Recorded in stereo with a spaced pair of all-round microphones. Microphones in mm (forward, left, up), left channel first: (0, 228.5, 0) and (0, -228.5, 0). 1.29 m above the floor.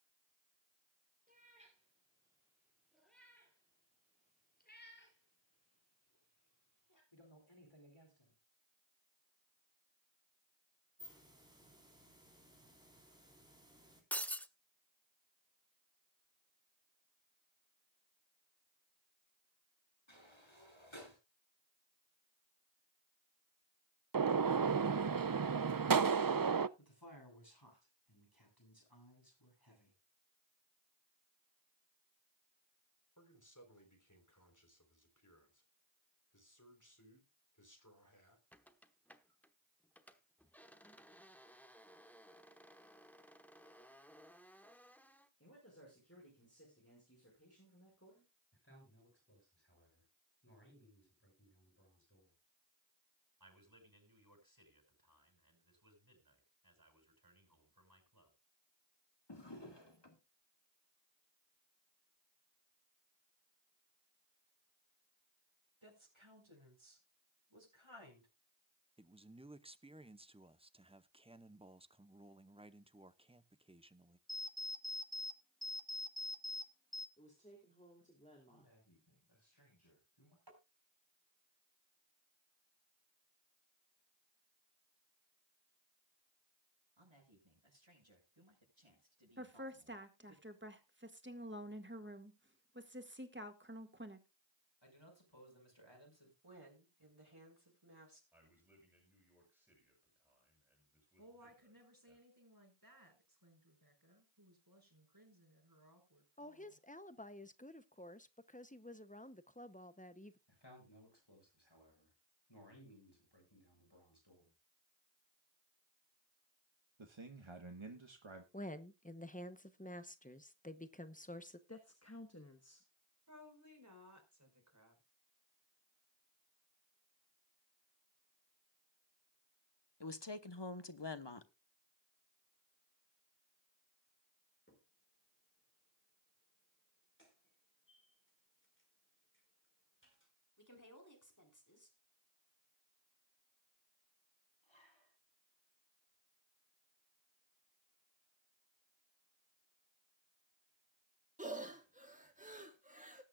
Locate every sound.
1.3 s a cat meowing: 15° right (ahead or behind), 4.5 m; by 7.0 s 45° left (ahead or behind), 4.5 m
7.1 s a man speaking: 85° left, 3.5 m
11.0 s a hiss: 10° right (ahead or behind), 4 m
14.1 s breaking glass: 5° left (ahead or behind), 0.8 m
20.1 s a sliding door: 80° left, 10 m
24.1 s a gunshot: 50° right (ahead or behind), 0.5 m
26.8 s a man speaking: 50° left (ahead or behind), 8 m
33.2 s a man speaking: 40° left (ahead or behind), 4 m
38.5 s a squeak: 5° left (ahead or behind), 1.0 m
45.4 s a man speaking: 30° left (ahead or behind), 5.5 m
48.5 s a man speaking: 30° left (ahead or behind), 9.5 m
53.4 s a man speaking: 50° right (ahead or behind), 6 m
59.3 s a drawer: 65° left (ahead or behind), 2 m
65.8 s a woman speaking: 85° right, 5 m
69.0 s a man speaking: 10° right (ahead or behind), 0.8 m
74.3 s an alarm clock: 10° left (ahead or behind), 1.1 m
77.2 s a woman speaking: 15° left (ahead or behind), 3 m
78.5 s a man speaking: 60° left (ahead or behind), 5.5 m
80.5 s tapping: 55° right (ahead or behind), 4.5 m
87.0 s a man speaking: 75° right (ahead or behind), 6.5 m
89.4 s a woman speaking: 25° right (ahead or behind), 1.9 m
94.8 s a man speaking: 70° left (ahead or behind), 5.5 m
96.4 s a woman speaking: 55° right (ahead or behind), 4.5 m
98.3 s a man speaking: 5° right (ahead or behind), 6.5 m
101.2 s a woman speaking: 45° right (ahead or behind), 5.5 m
106.4 s a woman speaking: 15° left (ahead or behind), 0.7 m
110.5 s a man speaking: 60° left (ahead or behind), 8 m
117.0 s a man speaking: 85° right, 1.2 m
118.5 s a woman speaking: 15° left (ahead or behind), 0.8 m
121.7 s a woman speaking: 35° left (ahead or behind), 1.3 m
123.3 s a woman speaking: 40° right (ahead or behind), 4.5 m
130.0 s a woman speaking: 65° left (ahead or behind), 1.1 m
134.7 s a crack: 25° left (ahead or behind), 5 m
140.6 s a woman speaking: 40° left (ahead or behind), 4 m
144.6 s a zipper: 80° left, 6.5 m
151.4 s breathing: 15° right (ahead or behind), 1.6 m